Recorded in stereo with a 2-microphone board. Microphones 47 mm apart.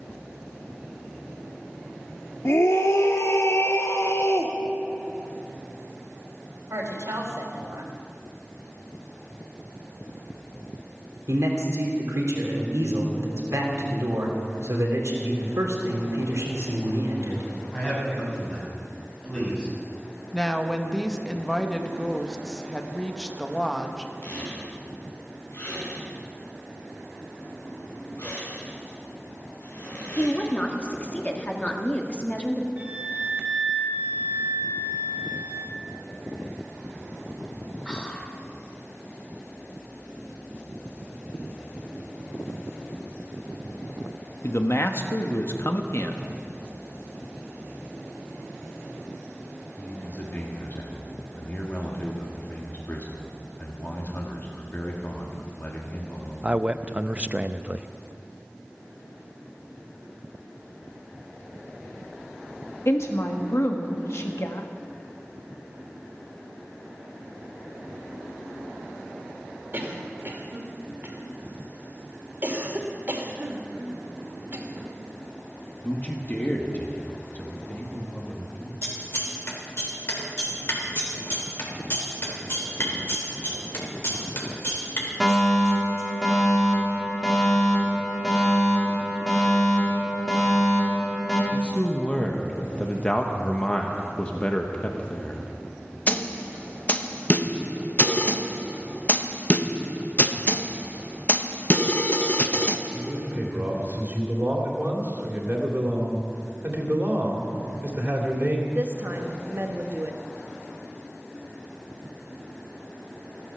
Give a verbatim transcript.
Hard to tell, said Nora. He next seized the creature at an easel with its back to the door, so that it should be the first thing Peter should see when he entered. I have to come to that. Please. Now, when these invited ghosts had reached the lodge, he would not have succeeded had not Mewks measured the... The master who has come again. The dangers and the near relative of the famous Brits and wine hunters are very fond of letting him alone. I wept unrestrainedly. Into my room, she gasped. Don't you dare to take anything from me. She soon learned that a doubt in her mind was better kept there. Okay, Rob, did you belong at once? You never belong. And to belong is to have your name. This time, Med would do it.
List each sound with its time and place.
2.5 s a scream: 60° left (ahead or behind), 1.3 m; by 4.6 s 75° left (ahead or behind), 1.8 m
6.7 s a woman speaking: 75° right (ahead or behind), 3.5 m
11.3 s a man speaking: 75° right (ahead or behind), 3.5 m
17.7 s a man speaking: 15° left (ahead or behind), 8 m
20.3 s a woman speaking: 10° left (ahead or behind), 1.1 m
24.2 s a squeak: 50° left (ahead or behind), 6 m
30.2 s a woman speaking: 25° left (ahead or behind), 1.5 m
32.8 s a flute: 35° right (ahead or behind), 2 m
37.9 s whispering: 20° left (ahead or behind), 3 m
44.4 s a man speaking: 55° left (ahead or behind), 1.2 m
49.8 s a man speaking: 40° left (ahead or behind), 1.6 m
56.4 s a man speaking: 25° right (ahead or behind), 0.5 m
62.9 s a woman speaking: 60° left (ahead or behind), 1.5 m
69.7 s a cough: 45° right (ahead or behind), 2.5 m
75.8 s a man speaking: 35° left (ahead or behind), 1.6 m
78.8 s scissors: 55° left (ahead or behind), 3.5 m
85.2 s a fire alarm: 5° left (ahead or behind), 3.5 m
91.5 s a man speaking: 25° left (ahead or behind), 1.1 m
96.1 s a snare drum: 35° left (ahead or behind), 0.8 m
102.9 s a man speaking: 40° right (ahead or behind), 2.5 m
108.7 s a woman speaking: 50° right (ahead or behind), 1.3 m